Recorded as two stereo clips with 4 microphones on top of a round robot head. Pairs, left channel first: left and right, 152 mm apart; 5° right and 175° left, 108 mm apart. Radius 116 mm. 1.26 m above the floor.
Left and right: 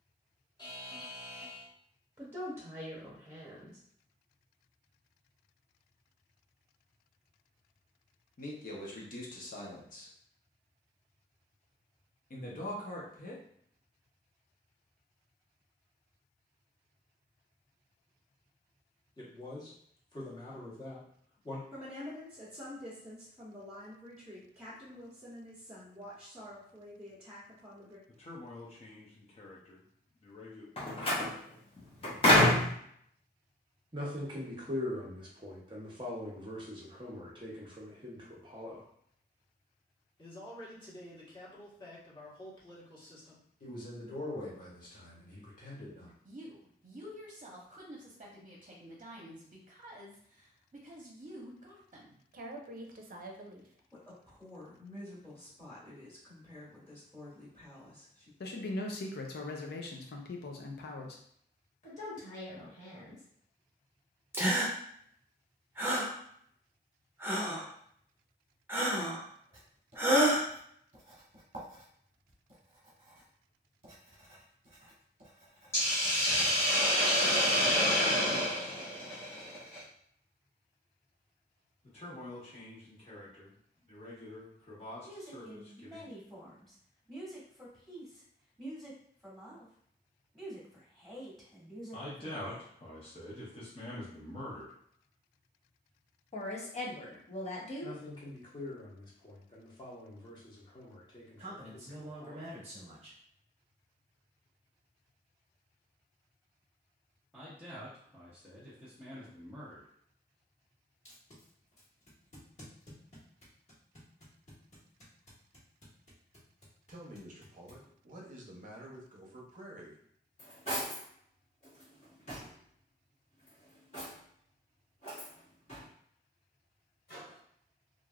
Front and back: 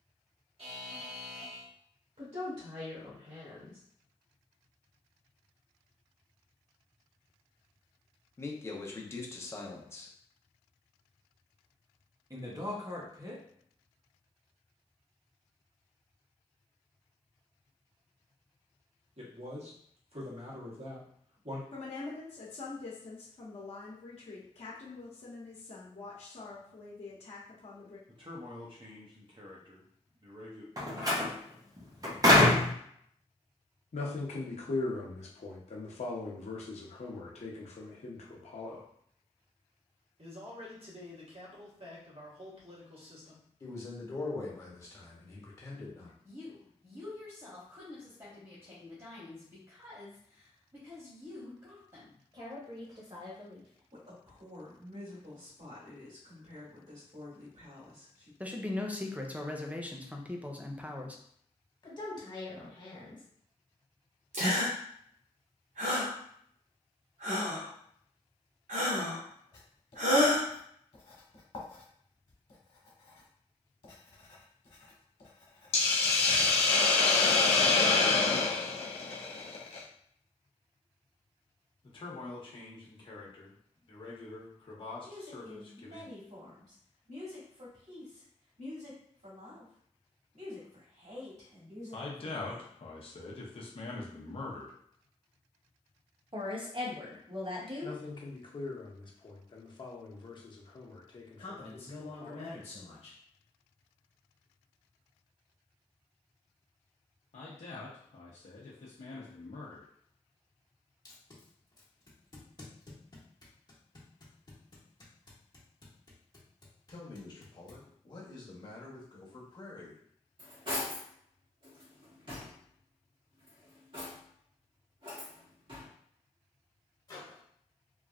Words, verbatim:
But don't tie your own hands. Mithya was reduced to silence. In the Dogheart pit? It was, for the matter of that. One from an eminence at some distance from the line of retreat, Captain Wilson and his son watched sorrowfully the attack upon the brig. The turmoil changed in character. Irregular. Nothing can be clearer on this point than the following verses of Homer taken from a hymn to Apollo. It is already today the capital fact of our whole political system. He was in the doorway by this time, and he pretended not. You, you yourself couldn't have suspected me of taking the diamonds because, because you got them. Kara breathed a sigh of relief. What a poor, miserable spot it is compared with this lordly palace. She... There should be no secrets or reservations from peoples and powers. But don't tie your own hands. The turmoil changed in character. Irregular, crevassed surface giving many forms. Music for peace, music for love, music for hate, and music. I doubt, I said, if this man has been murdered. Horace Edward, will that do? Nothing can be clearer on this point than the following verses of Homer taken. Competence no longer mattered so much. I doubt, I said, if this man has been murdered. Tell me, Mister Pollock, what is the matter with Gopher Prairie?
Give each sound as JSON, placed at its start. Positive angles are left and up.
{"t": 0.6, "sound": "a buzzer", "azimuth_deg": 150, "distance_m": 1.2}
{"t": 2.2, "sound": "a woman speaking", "azimuth_deg": -165, "distance_m": 0.8}
{"t": 8.4, "sound": "a man speaking", "azimuth_deg": 60, "distance_m": 0.8}
{"t": 12.3, "sound": "a man speaking", "azimuth_deg": 115, "distance_m": 0.8}
{"t": 19.2, "sound": "a man speaking", "azimuth_deg": 155, "distance_m": 1.4}
{"t": 21.7, "sound": "a woman speaking", "azimuth_deg": -5, "distance_m": 0.9}
{"t": 28.1, "sound": "a man speaking", "azimuth_deg": 135, "distance_m": 0.7}
{"t": 30.8, "sound": "a door slam", "azimuth_deg": 130, "distance_m": 0.6}
{"t": 33.9, "sound": "a man speaking", "azimuth_deg": -30, "distance_m": 0.6}
{"t": 40.2, "sound": "a man speaking", "azimuth_deg": 150, "distance_m": 1.4}
{"t": 43.6, "sound": "a man speaking", "azimuth_deg": 55, "distance_m": 1.6}
{"t": 46.2, "sound": "a woman speaking", "azimuth_deg": -125, "distance_m": 0.7}
{"t": 52.3, "sound": "a woman speaking", "azimuth_deg": -120, "distance_m": 0.5}
{"t": 53.9, "sound": "a woman speaking", "azimuth_deg": 165, "distance_m": 1.7}
{"t": 58.4, "sound": "a man speaking", "azimuth_deg": 100, "distance_m": 0.5}
{"t": 61.8, "sound": "a woman speaking", "azimuth_deg": 40, "distance_m": 1.6}
{"t": 64.3, "sound": "a gasp", "azimuth_deg": -165, "distance_m": 0.7}
{"t": 69.5, "sound": "writing", "azimuth_deg": -40, "distance_m": 1.2}
{"t": 75.7, "sound": "a hiss", "azimuth_deg": 15, "distance_m": 0.6}
{"t": 81.8, "sound": "a man speaking", "azimuth_deg": 35, "distance_m": 1.1}
{"t": 85.0, "sound": "a woman speaking", "azimuth_deg": 180, "distance_m": 1.7}
{"t": 91.9, "sound": "a man speaking", "azimuth_deg": 30, "distance_m": 0.7}
{"t": 96.3, "sound": "a woman speaking", "azimuth_deg": 135, "distance_m": 0.9}
{"t": 97.8, "sound": "a man speaking", "azimuth_deg": 35, "distance_m": 0.9}
{"t": 101.4, "sound": "a man speaking", "azimuth_deg": -40, "distance_m": 1.0}
{"t": 107.3, "sound": "a man speaking", "azimuth_deg": 5, "distance_m": 0.6}
{"t": 111.0, "sound": "tape being pulled", "azimuth_deg": 45, "distance_m": 1.2}
{"t": 116.9, "sound": "a man speaking", "azimuth_deg": -55, "distance_m": 0.7}
{"t": 120.4, "sound": "cutlery clinking", "azimuth_deg": 135, "distance_m": 1.7}
{"t": 127.1, "sound": "a microwave", "azimuth_deg": 50, "distance_m": 1.6}